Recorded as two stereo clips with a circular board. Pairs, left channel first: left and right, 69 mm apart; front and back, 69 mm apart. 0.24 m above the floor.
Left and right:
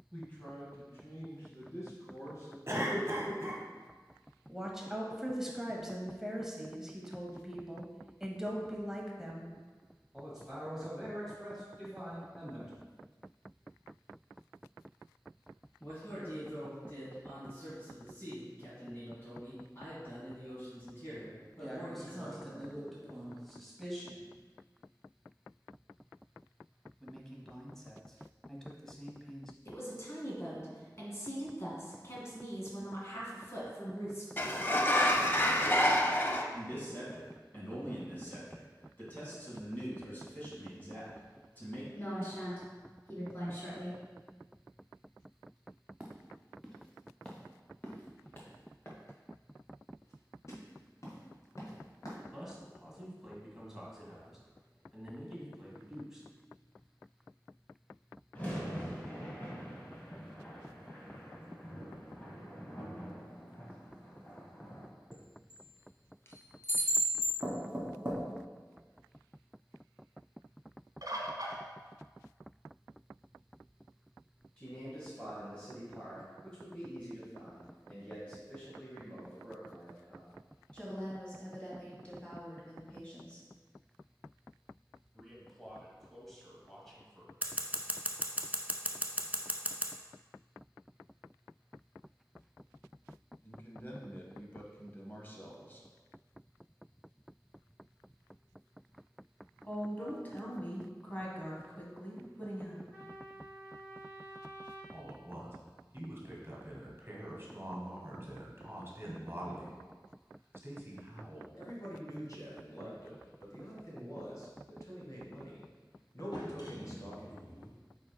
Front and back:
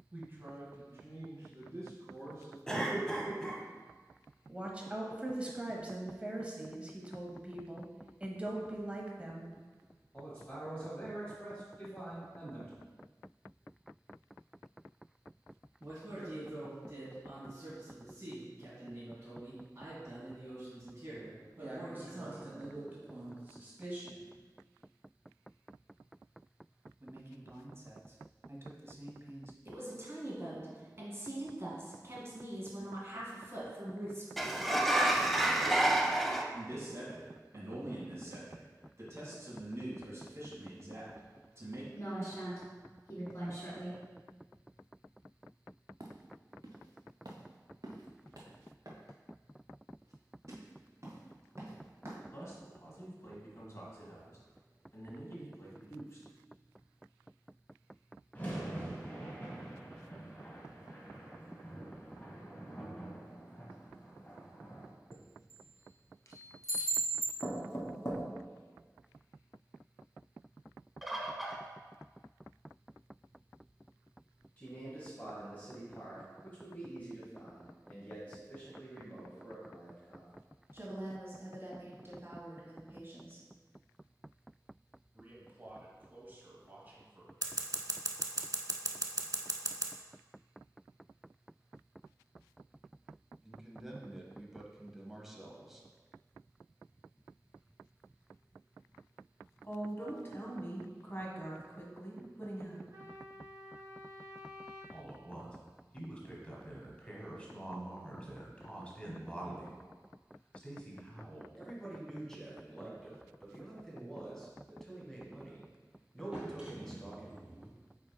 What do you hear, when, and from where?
0.1 s a man speaking: 150° left, 1.1 m; by 2.6 s 135° left, 3.5 m
2.7 s a cough: 75° right, 1.2 m
4.5 s a woman speaking: 155° right, 0.9 m
10.1 s a man speaking: 10° right, 1.6 m
15.8 s a man speaking: 135° left, 2.5 m
21.6 s a woman speaking: straight behind, 1.4 m
27.0 s a man speaking: 170° left, 1.2 m
29.6 s a woman speaking: 135° left, 1.9 m
34.4 s a sliding door: 85° left, 0.5 m
36.5 s a man speaking: 150° left, 1.7 m
41.9 s a woman speaking: 40° left, 2.5 m
46.0 s footsteps: 160° right, 1.1 m; by 52.1 s 130° left, 3.5 m
52.3 s a man speaking: 10° right, 1.7 m
58.4 s a crack: 45° left, 1.9 m
65.1 s a chime: 40° left, 1.1 m
67.4 s knocking: 35° right, 1.2 m
71.0 s a bird: 90° right, 1.0 m
74.6 s a man speaking: 35° left, 1.7 m
80.7 s a woman speaking: 155° left, 1.9 m
85.1 s a man speaking: 175° left, 1.4 m
87.4 s scissors: 155° right, 0.6 m
93.4 s a man speaking: 95° left, 1.0 m
99.6 s a woman speaking: 40° left, 1.3 m
102.9 s a trumpet: 150° left, 2 m
104.9 s a man speaking: 65° right, 1.4 m
111.6 s a man speaking: 80° left, 1.7 m
116.3 s a drawer: 105° left, 2 m